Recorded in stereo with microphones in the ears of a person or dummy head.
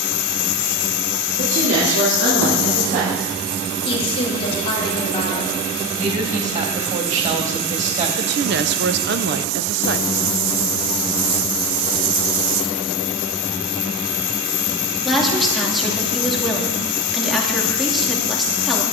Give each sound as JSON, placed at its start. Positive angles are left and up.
{"t": 1.4, "sound": "a woman speaking", "side_deg": -80, "distance_m": 3.5}
{"t": 3.9, "sound": "a woman speaking", "side_deg": 30, "distance_m": 3.5}
{"t": 6.0, "sound": "a woman speaking", "side_deg": -35, "distance_m": 2.5}
{"t": 8.2, "sound": "a woman speaking", "side_deg": -55, "distance_m": 0.7}
{"t": 15.1, "sound": "a woman speaking", "side_deg": 0, "distance_m": 2.5}